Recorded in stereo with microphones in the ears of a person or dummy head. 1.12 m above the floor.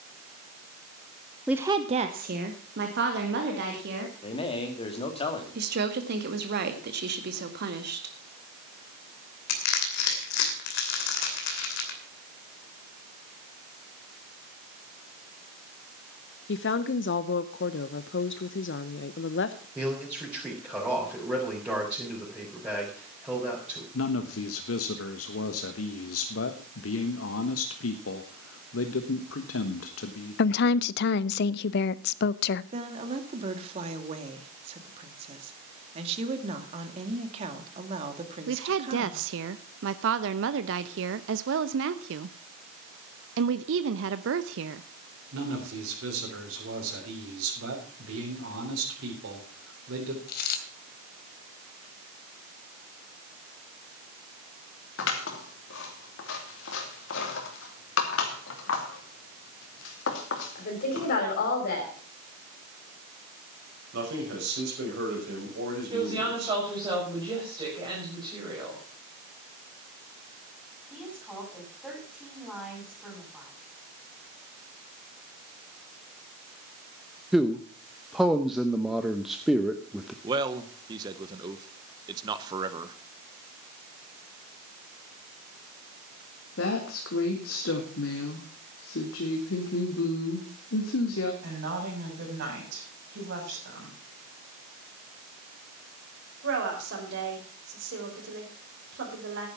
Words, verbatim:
We've had deaths here. My father and mother died here. They may. There's no telling. He strove to think it was right that she should be so punished. He found Gonzalo of Cordova posed with his army on the left. Feeling its retreat cut off, it readily darts into the paper bag held out to it. None of these visitors was at ease, but being honest people, they didn't pretend to be. From time to time, Saint Hubert spoke to her. Then let the bird fly away, said the princess, and she would not on any account allow the prince We've to had come. Deaths here. My father and mother died here, as well as Matthew. And we've even had a birth here. None of these visitors was at ease, but being honest people, they did. I've been thinking about it all day. Nothing has since been heard of him or his movements. Josiana felt herself majestic and material. He is called the thirteen-line spermophile. Two, poems in the modern spirit with the... Well, he said with an oath, it's not forever. That's great stuff, ma'am, said Jacob in blue, enthusiastic. And nodding a good night, he left them. Grow up someday, said Cyril bitterly, plumping the lap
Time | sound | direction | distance
1.5 | a woman speaking | 5° right (ahead or behind) | 0.6 m
4.2 | a man speaking | 30° left (ahead or behind) | 2.5 m
5.5 | a woman speaking | 65° right (ahead or behind) | 1.9 m
9.5 | crushing | 70° left (ahead or behind) | 2.5 m
16.5 | a woman speaking | 60° left (ahead or behind) | 0.7 m
19.8 | a man speaking | 5° right (ahead or behind) | 4 m
23.9 | a man speaking | 75° left (ahead or behind) | 1.1 m
30.4 | a woman speaking | 65° left (ahead or behind) | 0.6 m
32.7 | a woman speaking | 35° right (ahead or behind) | 1.8 m
38.5 | a woman speaking | 70° right (ahead or behind) | 0.7 m
45.3 | a man speaking | 80° right | 3.5 m
50.3 | a dropped coin | 55° left (ahead or behind) | 1.8 m
55.0 | scissors | 70° left (ahead or behind) | 2.5 m
60.5 | a woman speaking | 55° left (ahead or behind) | 5 m
63.9 | a man speaking | 75° right (ahead or behind) | 5.5 m
65.9 | a woman speaking | 30° right (ahead or behind) | 6 m
70.9 | a woman speaking | 10° right (ahead or behind) | 7.5 m
77.3 | a man speaking | centre (ahead or behind) | 0.8 m
80.2 | a man speaking | 20° right (ahead or behind) | 0.9 m
86.6 | a woman speaking | 75° left (ahead or behind) | 2 m
91.4 | a woman speaking | 70° right (ahead or behind) | 7 m
96.4 | a woman speaking | 75° right (ahead or behind) | 5.5 m